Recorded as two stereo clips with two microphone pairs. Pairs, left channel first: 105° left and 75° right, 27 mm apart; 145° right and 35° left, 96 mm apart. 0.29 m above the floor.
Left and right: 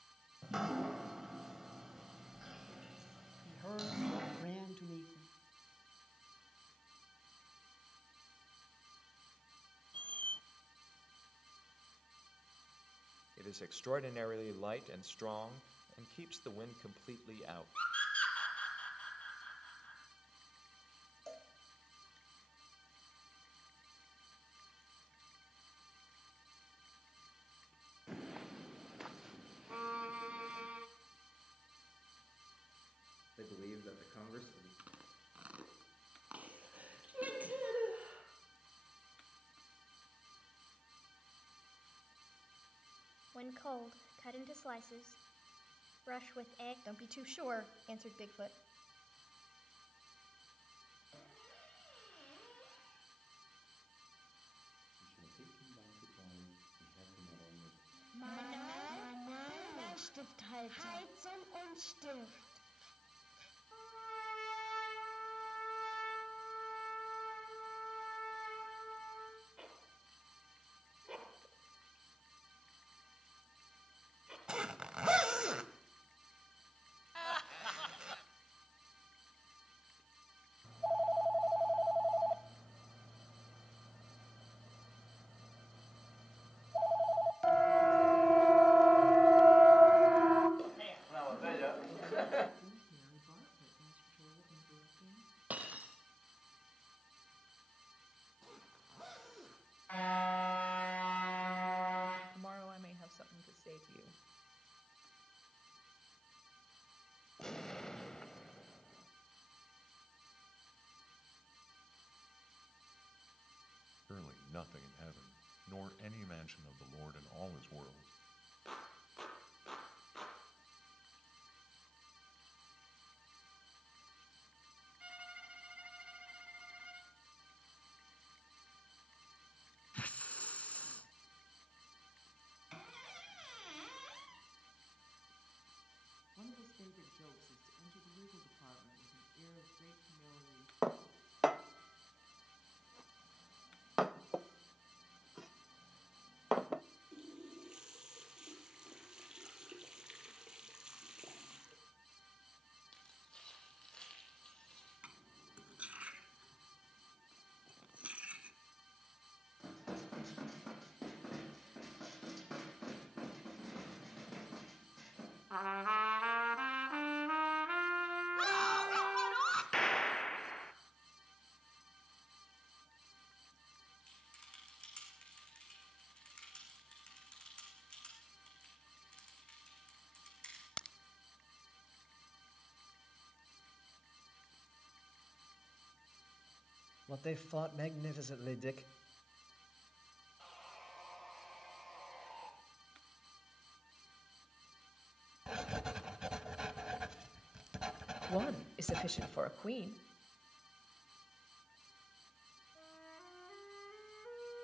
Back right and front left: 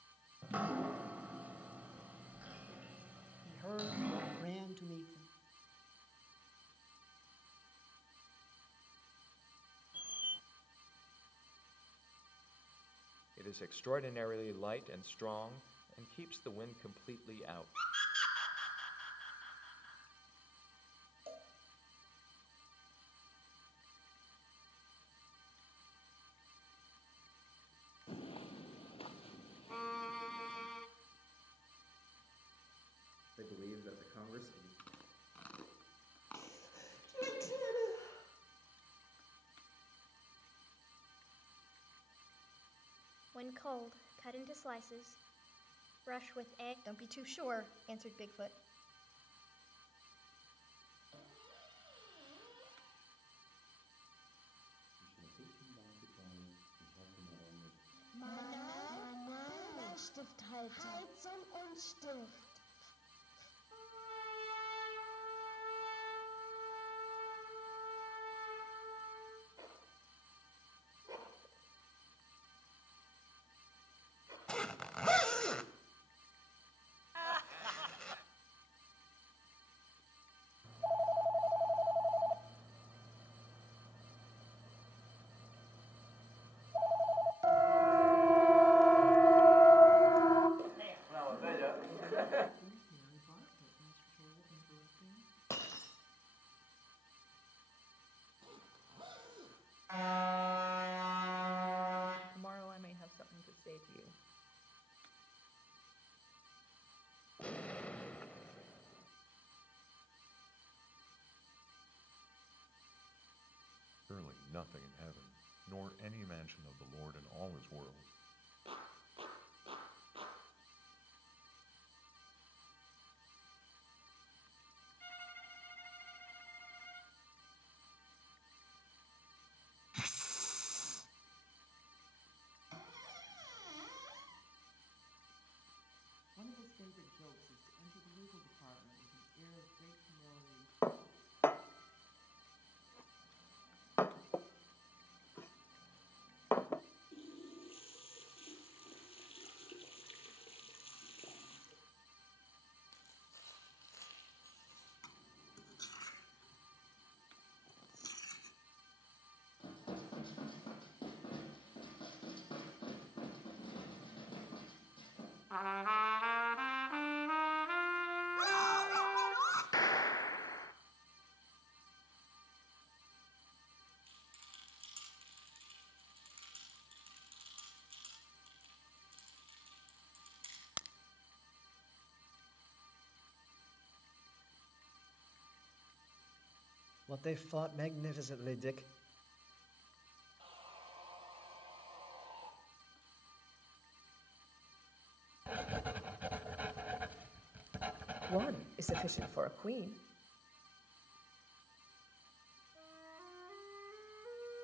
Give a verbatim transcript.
He heard and ran to meet them. It is extraordinarily light and strong and keeps the wind completely out. They believe that the Congress of When cold, cut into slices. Brush with egg. Don't be too sure, answered Bigfoot. Meine Stifthalter. Heizung und Stift. Tomorrow I may have something to say to you. Surely nothing in heaven, nor any mansion of the Lord in all his worlds, One of his favorite jokes is to enter the legal department with an air of great humility. What they fought magnificently, Dick. One is sufficient for a queen.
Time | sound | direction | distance
0.4 | dripping | 25° right | 1.2 m
3.5 | a man speaking | 125° left | 1.5 m
9.9 | a squeak | 105° left | 0.6 m
13.4 | a man speaking | 95° right | 0.9 m
17.8 | a scream | 135° left | 7.5 m
21.3 | a cowbell | 25° left | 3.5 m
28.1 | footsteps | 150° right | 0.9 m
29.7 | a violin | 55° right | 2 m
33.4 | a man speaking | 90° left | 5 m
34.8 | chewing | 70° right | 3 m
36.3 | a sneeze | 85° right | 8 m
43.3 | a woman speaking | 125° left | 1.0 m
46.9 | a woman speaking | 45° right | 1.3 m
51.1 | a squeak | 70° left | 6 m
55.0 | a man speaking | 30° left | 6.5 m
57.9 | a cupboard door | 125° right | 1.3 m
63.7 | a trumpet | 30° left | 9.5 m
69.6 | a zipper | 15° right | 7 m
74.5 | a zipper | 70° right | 1.5 m
77.2 | laughter | 45° left | 0.9 m
80.6 | a phone ringing | straight ahead | 0.9 m
87.4 | a siren | 50° left | 2 m
90.6 | laughter | 55° left | 1.3 m
92.6 | a woman speaking | 75° right | 3.5 m
95.5 | breaking glass | 85° right | 5 m
98.4 | a zipper | 5° left | 5 m
99.9 | a car horn | 100° left | 9 m
102.3 | a woman speaking | 165° right | 1.2 m
107.4 | an explosion | 150° left | 1.2 m
114.1 | a man speaking | 65° left | 1.0 m
118.7 | a clap | 25° left | 5.5 m
125.0 | a violin | 80° right | 1.6 m
129.9 | a hiss | 120° left | 0.7 m
132.7 | a squeak | 5° right | 2 m
136.4 | a woman speaking | 155° left | 2.5 m
140.8 | dishes clattering | 135° right | 0.6 m
147.1 | a running tap | 140° right | 5 m
152.9 | keys jangling | 155° left | 8.5 m
155.0 | cutlery clinking | 100° right | 1.4 m
159.6 | dishes clattering | 170° right | 8 m
165.5 | a trumpet | 45° right | 2 m
168.4 | a scream | 160° left | 3.5 m
169.7 | a gunshot | 165° left | 1.2 m
174.1 | typing on a keyboard | 55° left | 10 m
180.8 | a crack | 100° left | 0.8 m
187.1 | a man speaking | 115° left | 0.9 m
190.4 | sawing | 20° left | 7.5 m
195.5 | writing | 30° right | 1.8 m
198.3 | a woman speaking | 45° left | 1.1 m
202.8 | a flute | 75° left | 1.3 m